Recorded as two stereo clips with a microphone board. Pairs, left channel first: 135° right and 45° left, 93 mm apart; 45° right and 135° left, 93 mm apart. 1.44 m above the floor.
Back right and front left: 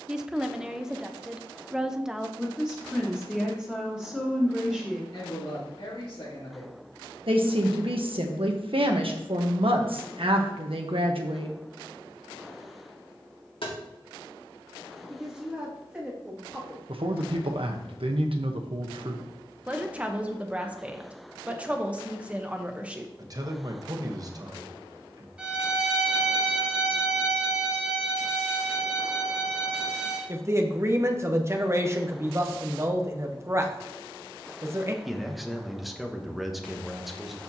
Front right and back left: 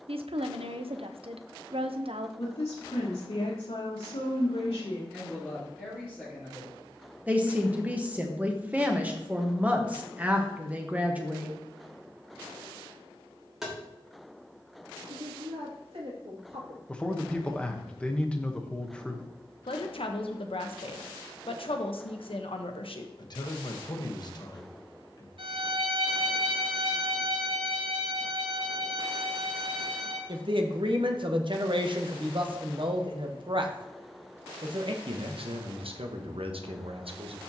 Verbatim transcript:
These preliminaries adjusted, Rosendahl. With this prince, the exile is so ingratiating. And will love every second of it. They seem to be simply famished for months after they graduate. Before the people act, they need to know the whole truth. Pleasure travels with the brass band, but trouble sneaks in on rubber shoot. I tethered my pony this time. If the agreements of a generation could be thus annulled in a breath, is there any... He had accidentally discovered the Redskin rascals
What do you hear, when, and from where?
0.1 s a woman speaking: 130° left, 0.6 m
2.4 s a woman speaking: 50° right, 1.7 m
5.1 s a woman speaking: 125° right, 3.5 m
7.3 s a woman speaking: 60° left, 1.2 m
13.6 s tapping: 140° right, 2 m
15.1 s a woman speaking: 125° left, 2.5 m
16.9 s a man speaking: 35° left, 1.0 m
19.7 s a woman speaking: 30° right, 1.0 m
23.2 s a man speaking: 5° right, 1.1 m
25.4 s a violin: 120° left, 2 m
30.3 s a man speaking: 105° left, 1.0 m
35.0 s a man speaking: 135° left, 1.0 m